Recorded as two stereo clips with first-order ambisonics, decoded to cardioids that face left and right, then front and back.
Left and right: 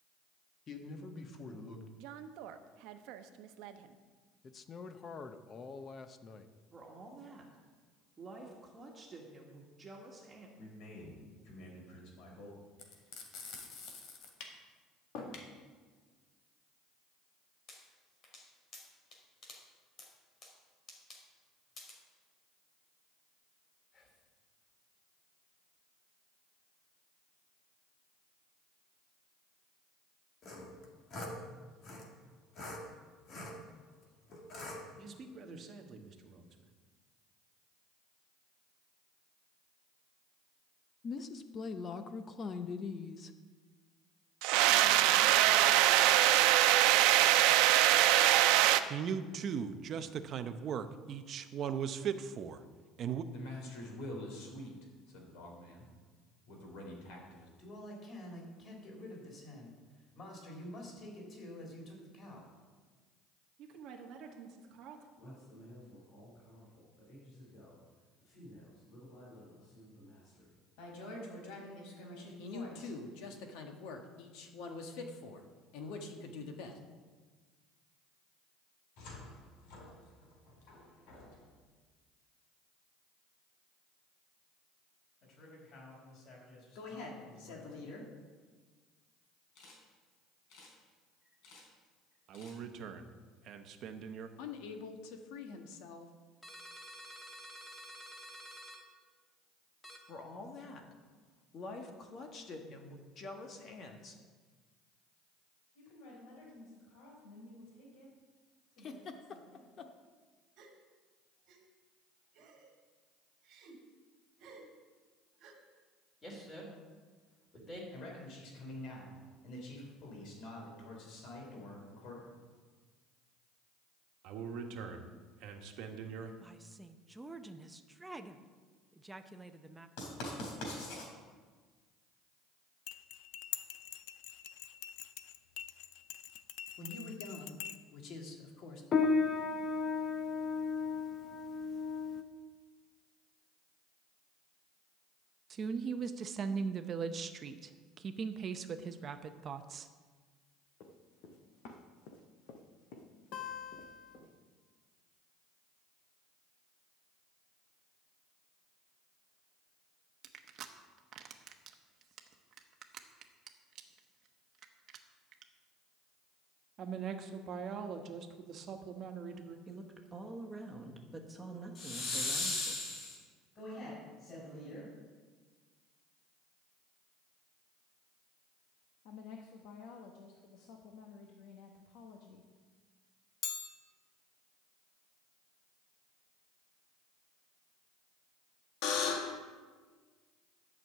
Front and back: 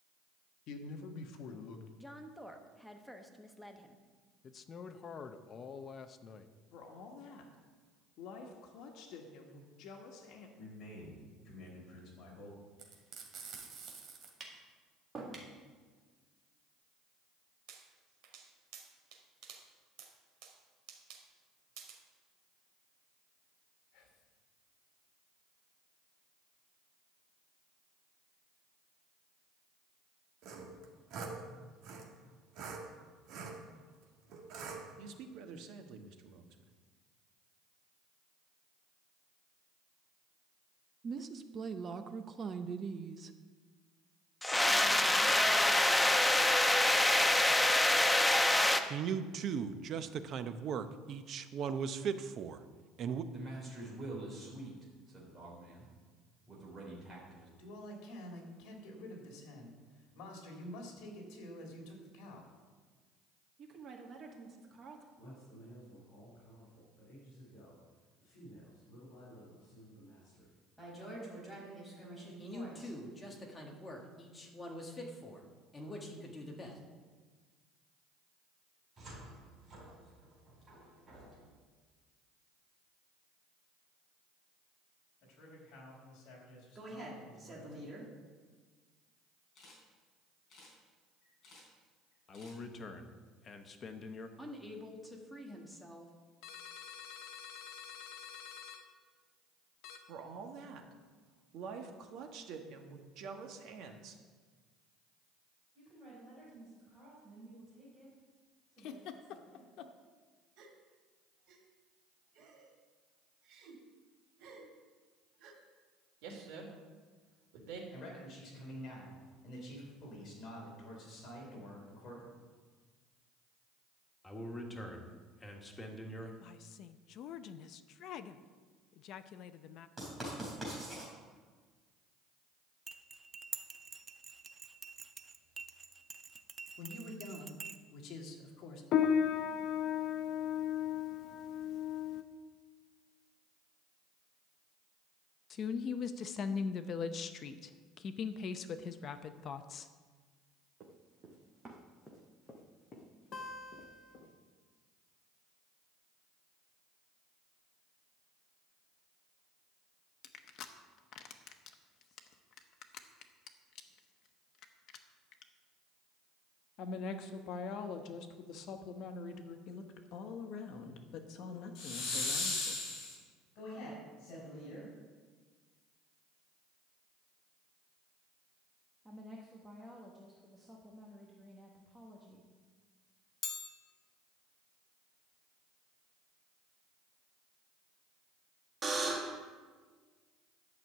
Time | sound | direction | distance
0.7 | a man speaking | 30° left | 1.3 m
2.0 | a woman speaking | 90° right | 0.9 m
4.4 | a man speaking | 45° left | 0.6 m
6.7 | a woman speaking | 20° right | 1.3 m
10.6 | a man speaking | 55° left | 4 m
12.8 | frying | 125° left | 2 m
14.4 | tapping | 110° left | 1.9 m
17.7 | a pop | 155° left | 2 m
23.9 | whispering | 30° left | 2 m
30.4 | sawing | 140° left | 1.9 m
35.0 | a man speaking | 150° right | 1.2 m
41.0 | a woman speaking | 135° left | 0.6 m
44.4 | a scream | 85° right | 0.7 m
48.9 | a man speaking | 135° right | 0.6 m
53.3 | a man speaking | 110° left | 3.5 m
57.6 | a man speaking | 35° left | 3.5 m
63.6 | a woman speaking | 125° right | 1.7 m
65.2 | a man speaking | 40° left | 6.5 m
70.8 | a woman speaking | 90° left | 5 m
72.4 | a man speaking | 75° left | 1.6 m
79.0 | a cupboard door | 110° left | 4.5 m
85.2 | a man speaking | 45° left | 4.5 m
86.8 | a man speaking | 100° left | 2.5 m
89.5 | a camera shutter | 60° left | 4.5 m
92.3 | a man speaking | 55° right | 0.9 m
94.4 | a woman speaking | 90° left | 1.3 m
96.4 | a ringtone | 10° left | 1.2 m
100.1 | a woman speaking | 145° left | 1.5 m
105.8 | a woman speaking | 90° left | 3.5 m
108.8 | a giggle | 35° left | 0.8 m
110.6 | a gasp | 140° right | 2.5 m
116.2 | a man speaking | 165° left | 3.5 m
117.9 | a man speaking | 55° left | 4 m
124.2 | a man speaking | 75° right | 1.3 m
126.4 | a woman speaking | 10° right | 0.6 m
130.0 | writing | 100° left | 3.5 m
132.9 | cutlery clinking | 105° left | 0.5 m
136.8 | a man speaking | 45° left | 1.8 m
138.9 | a piano | 35° left | 0.7 m
145.5 | a woman speaking | 40° right | 0.6 m
150.8 | running footsteps | 125° left | 3 m
153.3 | a guitar | 60° left | 1.3 m
160.2 | crushing | 40° right | 0.8 m
166.8 | a woman speaking | 35° right | 1.1 m
169.7 | a woman speaking | 10° right | 1.2 m
171.8 | a hiss | 30° left | 7 m
173.6 | a man speaking | 30° left | 5 m
179.1 | a woman speaking | 95° left | 1.1 m
183.4 | a chime | 55° left | 1.1 m
188.8 | a buzzer | 110° left | 1.2 m